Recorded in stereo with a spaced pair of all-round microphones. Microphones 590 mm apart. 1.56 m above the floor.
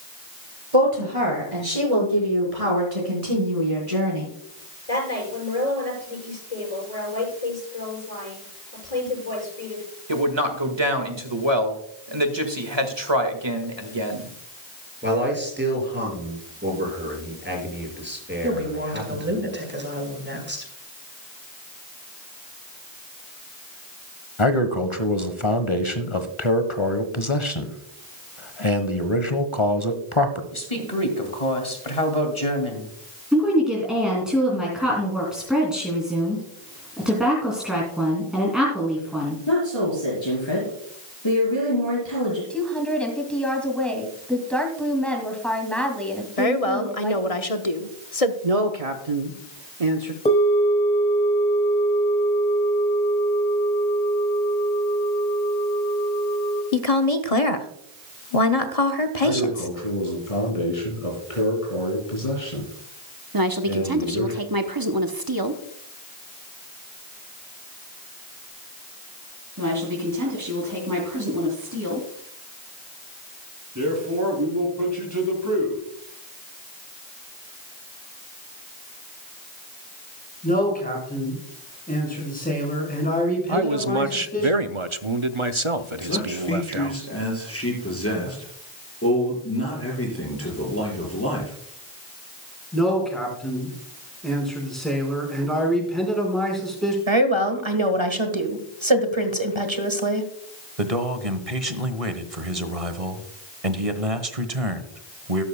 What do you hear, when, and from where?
0.7 s a woman speaking: 60° right (ahead or behind), 6.5 m; by 4.3 s 65° right (ahead or behind), 3.5 m
4.9 s a woman speaking: 80° left, 7.5 m
10.1 s a man speaking: 45° right (ahead or behind), 1.9 m
15.0 s a man speaking: 20° right (ahead or behind), 6 m
18.4 s a woman speaking: 20° right (ahead or behind), 4.5 m
24.4 s a man speaking: 55° left (ahead or behind), 1.3 m
30.5 s a woman speaking: 75° left (ahead or behind), 2.5 m
33.3 s a woman speaking: centre (ahead or behind), 3 m
39.5 s a woman speaking: 50° left (ahead or behind), 4.5 m
42.5 s a woman speaking: centre (ahead or behind), 2.5 m
46.4 s a woman speaking: 70° left (ahead or behind), 1.1 m
48.4 s a man speaking: 75° right (ahead or behind), 0.9 m
50.2 s a bell: 10° left (ahead or behind), 4 m
56.7 s a woman speaking: 80° left, 0.9 m
59.2 s a man speaking: 75° left (ahead or behind), 3 m
63.3 s a woman speaking: 35° right (ahead or behind), 0.9 m
69.6 s a woman speaking: 30° right (ahead or behind), 3 m
73.8 s a man speaking: 30° right (ahead or behind), 3 m
80.4 s a man speaking: 15° left (ahead or behind), 6 m
83.5 s a man speaking: 55° right (ahead or behind), 0.7 m
86.0 s a man speaking: 25° left (ahead or behind), 5 m
92.7 s a man speaking: centre (ahead or behind), 5 m
97.1 s a woman speaking: 50° right (ahead or behind), 1.6 m
100.8 s a man speaking: 70° right (ahead or behind), 1.3 m